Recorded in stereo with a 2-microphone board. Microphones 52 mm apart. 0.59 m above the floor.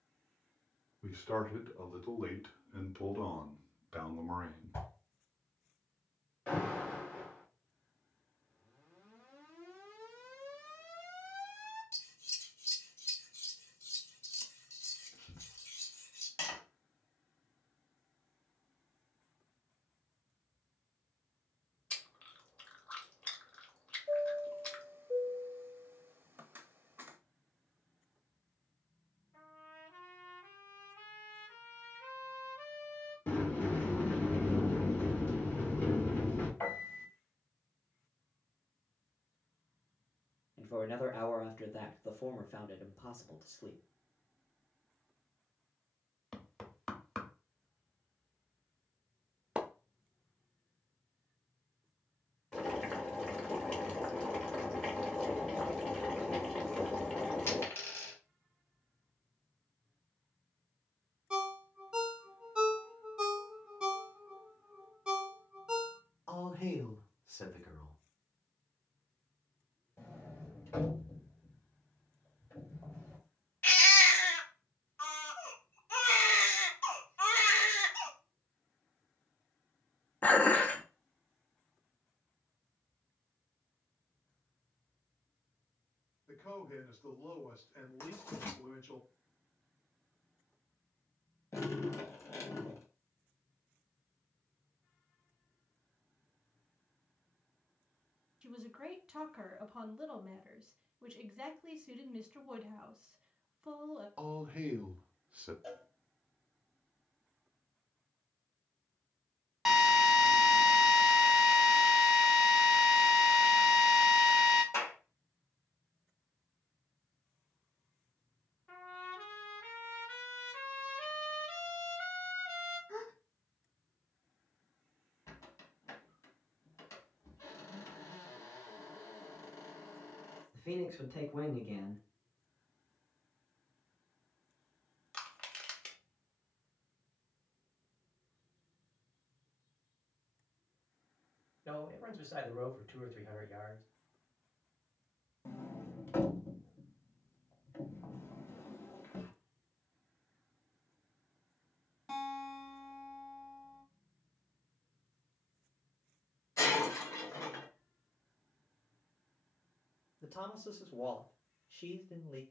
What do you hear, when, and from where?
1.0 s a man speaking: 45° left (ahead or behind), 1.7 m; by 4.7 s 30° right (ahead or behind), 1.4 m
4.7 s a whoosh: 50° left (ahead or behind), 1.5 m
6.5 s an alarm: 30° left (ahead or behind), 1.6 m
11.9 s scissors: 55° left (ahead or behind), 0.6 m
16.4 s tapping: 70° left (ahead or behind), 2 m
21.9 s chewing: 25° left (ahead or behind), 0.8 m
24.1 s a chime: 40° right (ahead or behind), 0.5 m
29.3 s a trumpet: 60° left (ahead or behind), 2 m
33.3 s a sliding door: 40° left (ahead or behind), 1.3 m
36.6 s a piano: 45° left (ahead or behind), 1.8 m
40.6 s a man speaking: 50° left (ahead or behind), 1.1 m
46.3 s knocking: 10° left (ahead or behind), 0.8 m
49.5 s a splash: 20° right (ahead or behind), 0.6 m
52.5 s boiling: 15° left (ahead or behind), 1.4 m
57.5 s a dropped coin: 55° left (ahead or behind), 1.4 m
61.3 s a ringtone: 15° right (ahead or behind), 0.6 m
66.3 s a man speaking: 55° left (ahead or behind), 2.0 m
70.0 s a sliding door: 60° left (ahead or behind), 1.7 m
73.6 s a baby crying: 40° left (ahead or behind), 0.7 m
80.2 s dishes clattering: 30° left (ahead or behind), 0.6 m
86.3 s a man speaking: 70° left (ahead or behind), 1.9 m
88.0 s writing: 50° left (ahead or behind), 1.0 m
91.5 s dripping: 75° left (ahead or behind), 1.2 m
98.4 s a woman speaking: 10° right (ahead or behind), 1.0 m
104.2 s a man speaking: 25° right (ahead or behind), 0.6 m
105.6 s a cowbell: 10° right (ahead or behind), 0.7 m
109.7 s a drill: 5° right (ahead or behind), 0.8 m
114.7 s a clap: 65° left (ahead or behind), 1.6 m
118.7 s a trumpet: 25° left (ahead or behind), 1.3 m
122.9 s a gasp: 35° left (ahead or behind), 1.0 m
125.3 s a squeak: 80° left, 1.1 m
130.5 s a man speaking: 50° left (ahead or behind), 2 m
135.1 s crushing: 20° left (ahead or behind), 0.9 m
141.7 s a man speaking: 70° left (ahead or behind), 1.7 m
145.4 s a sliding door: 50° left (ahead or behind), 0.5 m
152.1 s a guitar: centre (ahead or behind), 1.3 m
156.6 s breaking glass: 80° left, 0.9 m
160.2 s a man speaking: 40° left (ahead or behind), 1.3 m